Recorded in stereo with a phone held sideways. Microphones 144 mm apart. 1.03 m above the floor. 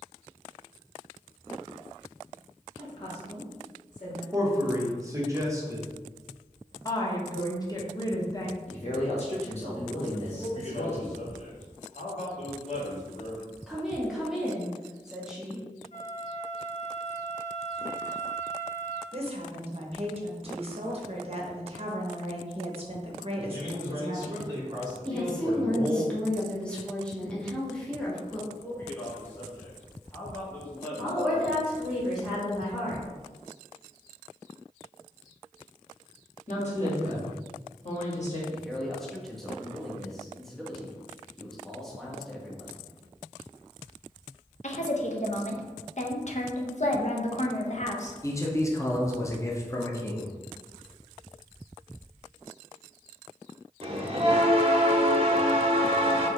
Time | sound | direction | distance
2.8 | a woman speaking | 35° left (ahead or behind) | 1.7 m
4.3 | a man speaking | 20° right (ahead or behind) | 1.2 m
6.8 | a woman speaking | 25° left (ahead or behind) | 1.0 m
8.7 | a man speaking | 50° left (ahead or behind) | 1.3 m
10.2 | a man speaking | 55° left (ahead or behind) | 2 m
13.7 | a woman speaking | 5° right (ahead or behind) | 0.9 m
15.9 | a flute | 55° left (ahead or behind) | 0.8 m
19.1 | a woman speaking | 45° right (ahead or behind) | 1.0 m
23.4 | a man speaking | 25° right (ahead or behind) | 1.3 m
25.1 | a woman speaking | 5° left (ahead or behind) | 1.2 m
28.5 | a man speaking | 15° left (ahead or behind) | 1.1 m
31.0 | a woman speaking | centre (ahead or behind) | 1.8 m
36.5 | a woman speaking | 55° left (ahead or behind) | 1.9 m
38.5 | a man speaking | centre (ahead or behind) | 1.2 m
44.6 | a woman speaking | 55° left (ahead or behind) | 0.7 m
48.2 | a man speaking | 20° left (ahead or behind) | 0.7 m
53.8 | a bell | 40° right (ahead or behind) | 0.7 m